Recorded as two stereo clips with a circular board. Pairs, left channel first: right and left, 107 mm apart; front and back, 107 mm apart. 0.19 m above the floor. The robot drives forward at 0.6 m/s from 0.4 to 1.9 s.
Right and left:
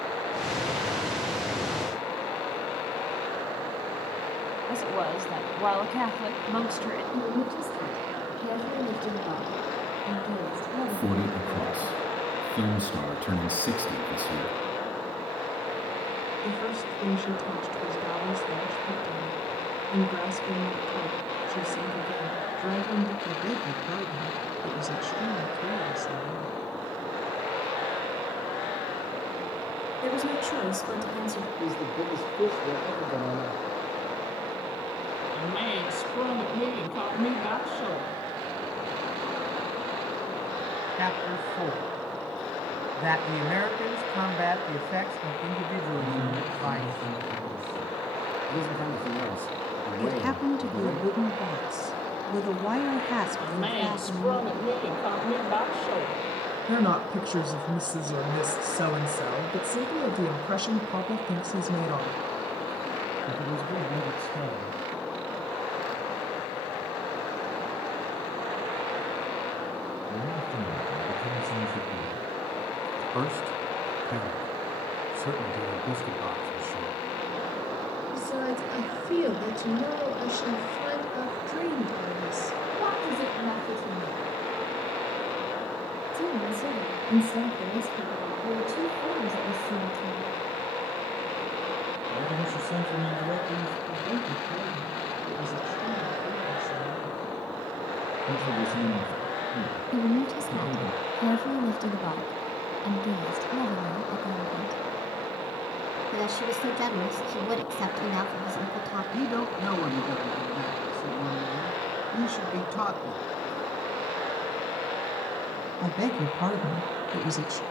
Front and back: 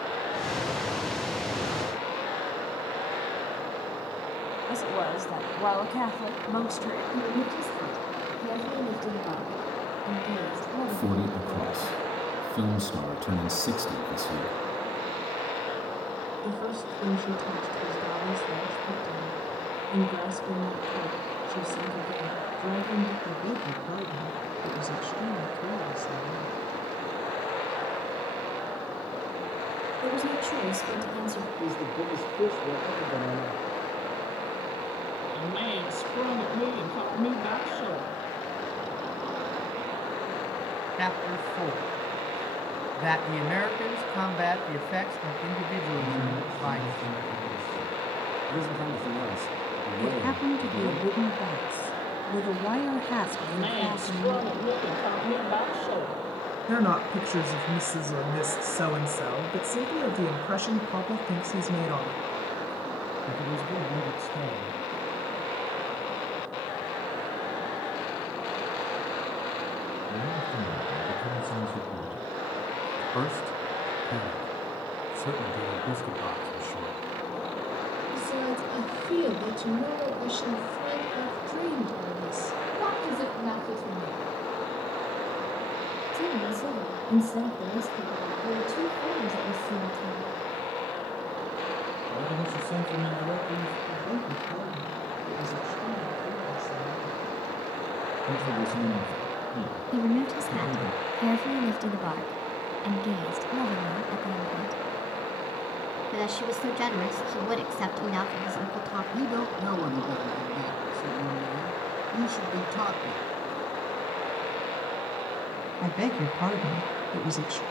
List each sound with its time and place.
4.7 s a woman speaking: 20° left, 1.2 m
7.1 s a woman speaking: 55° left, 6.5 m
10.9 s a man speaking: 160° left, 1.8 m
16.4 s a woman speaking: 170° left, 2 m
23.2 s a woman speaking: straight ahead, 2.5 m
30.0 s a woman speaking: 155° left, 2.5 m
31.6 s a man speaking: 35° left, 9.5 m
35.3 s a woman speaking: straight ahead, 6.5 m
41.0 s a man speaking: 90° left, 1.6 m
45.9 s a man speaking: 115° left, 5.5 m
48.5 s a man speaking: 150° right, 1.5 m
50.0 s a woman speaking: 20° left, 1.0 m
53.4 s a woman speaking: straight ahead, 6 m
56.7 s a woman speaking: 120° left, 2 m
63.3 s a man speaking: 10° right, 5.5 m
70.1 s a man speaking: 10° right, 3 m
73.1 s a man speaking: 45° left, 1.6 m
78.1 s a woman speaking: 150° left, 3 m
82.8 s a woman speaking: 85° left, 7 m
86.1 s a woman speaking: 55° left, 4 m
88.4 s a woman speaking: 100° left, 9.5 m
92.1 s a man speaking: 75° left, 7 m
93.9 s a woman speaking: 60° left, 5.5 m
98.3 s a man speaking: 40° right, 3.5 m
99.9 s a woman speaking: 95° right, 1.4 m
106.1 s a woman speaking: 100° left, 1.8 m
109.1 s a man speaking: 165° right, 1.3 m
115.8 s a woman speaking: 105° left, 1.5 m